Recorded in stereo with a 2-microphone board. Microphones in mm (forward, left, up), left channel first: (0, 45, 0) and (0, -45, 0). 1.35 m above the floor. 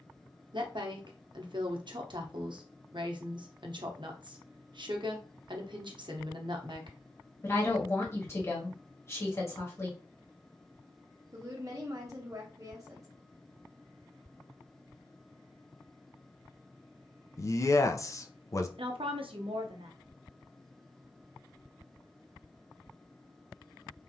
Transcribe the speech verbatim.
Let bake and fill with chopped apples, raisins and chopped nuts, sugar and a pinch of cinnamon and nutmeg. But I don't want you to go, she said softly. Elude many minds into acquiescence. Yes, was... And I'll promise you more than that.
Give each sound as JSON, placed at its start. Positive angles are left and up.
{"t": 0.5, "sound": "a woman speaking", "side_deg": -60, "distance_m": 0.8}
{"t": 7.4, "sound": "a woman speaking", "side_deg": 30, "distance_m": 1.4}
{"t": 11.3, "sound": "a woman speaking", "side_deg": -40, "distance_m": 0.9}
{"t": 17.4, "sound": "a man speaking", "side_deg": 35, "distance_m": 0.5}
{"t": 18.8, "sound": "a woman speaking", "side_deg": -85, "distance_m": 0.7}